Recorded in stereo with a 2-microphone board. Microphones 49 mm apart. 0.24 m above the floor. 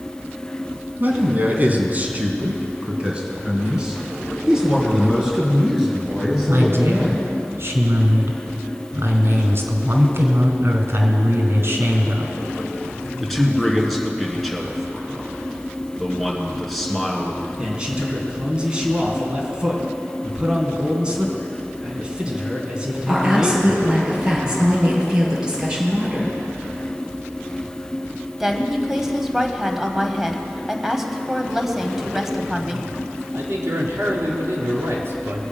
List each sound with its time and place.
1.0 s a man speaking: 45° right (ahead or behind), 2 m; by 7.2 s centre (ahead or behind), 4.5 m
6.5 s a woman speaking: 60° right (ahead or behind), 2.5 m
13.2 s a man speaking: 5° left (ahead or behind), 2.5 m
17.6 s a man speaking: 20° right (ahead or behind), 3 m
23.1 s a woman speaking: 15° right (ahead or behind), 5.5 m
28.4 s a woman speaking: 10° right (ahead or behind), 1.3 m
33.4 s a man speaking: 55° right (ahead or behind), 3.5 m